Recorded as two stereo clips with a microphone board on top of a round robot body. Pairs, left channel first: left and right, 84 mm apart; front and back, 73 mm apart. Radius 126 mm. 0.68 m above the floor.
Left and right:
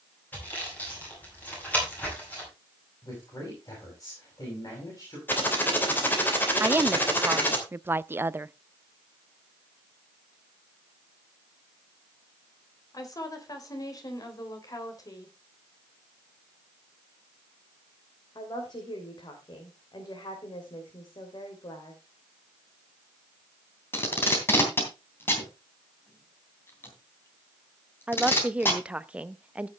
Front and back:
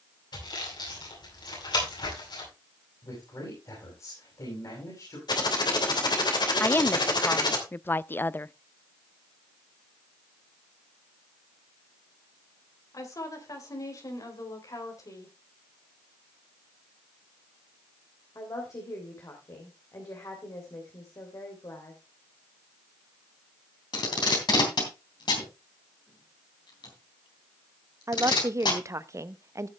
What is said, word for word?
With great efforts, they managed to. I am mister Carter, replied the other. I saw the fascination of the locality. I love to hear you talking, and your happiness makes me so very glad. I love to hear you talking, and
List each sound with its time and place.
0.3 s sawing: 20° left, 6.5 m
3.0 s a man speaking: 45° left, 6.5 m
5.3 s typing on a keyboard: 25° left, 3 m
6.6 s a woman speaking: 45° right, 0.5 m
12.9 s a woman speaking: 45° left, 3 m
18.4 s a woman speaking: 50° left, 3 m
23.9 s tape being pulled: 25° left, 3 m
28.1 s a woman speaking: 160° right, 1.0 m